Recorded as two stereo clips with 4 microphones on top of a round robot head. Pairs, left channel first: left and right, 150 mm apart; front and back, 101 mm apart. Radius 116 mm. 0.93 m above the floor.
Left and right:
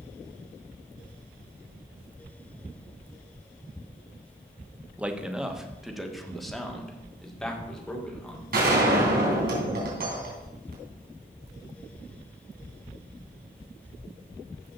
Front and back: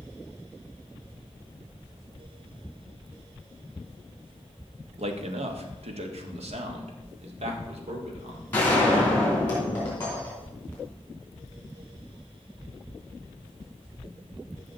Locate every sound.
5.0 s a man speaking: 170° right, 1.2 m; by 8.4 s 175° left, 3 m
8.5 s a gunshot: 75° right, 3 m